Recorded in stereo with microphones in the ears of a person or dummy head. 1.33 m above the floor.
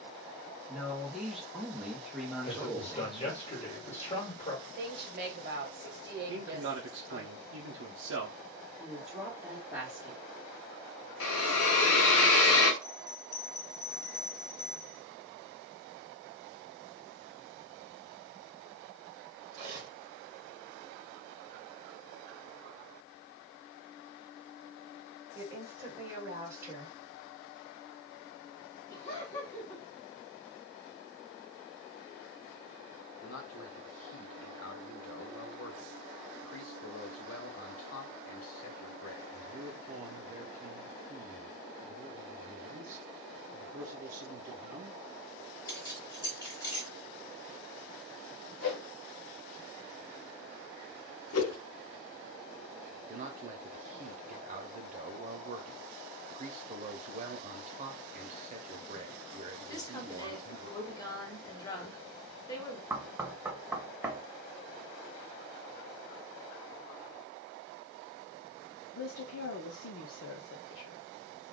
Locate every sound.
0.7 s a man speaking: centre (ahead or behind), 0.7 m
2.4 s a man speaking: 35° left (ahead or behind), 1.4 m
4.7 s a woman speaking: 45° right (ahead or behind), 0.8 m
6.3 s a man speaking: 65° right (ahead or behind), 0.6 m
8.8 s a woman speaking: 5° right (ahead or behind), 1.1 m
11.2 s a hiss: 70° left (ahead or behind), 0.9 m
12.8 s a bell: 40° left (ahead or behind), 1.2 m
19.5 s cutlery clinking: 45° right (ahead or behind), 1.0 m
25.4 s a woman speaking: 15° right (ahead or behind), 1.2 m
28.9 s laughter: 45° left (ahead or behind), 1.3 m
33.2 s a man speaking: 75° left (ahead or behind), 0.9 m
39.3 s a man speaking: 40° right (ahead or behind), 0.7 m
45.7 s keys jangling: 20° left (ahead or behind), 1.4 m
48.6 s a whoosh: 60° left (ahead or behind), 1.1 m
51.3 s a whoosh: 85° left, 0.6 m
53.1 s a man speaking: 35° right (ahead or behind), 0.6 m
59.7 s a woman speaking: 25° left (ahead or behind), 1.3 m
62.9 s knocking: 10° right (ahead or behind), 0.5 m
69.0 s a woman speaking: 65° left (ahead or behind), 0.6 m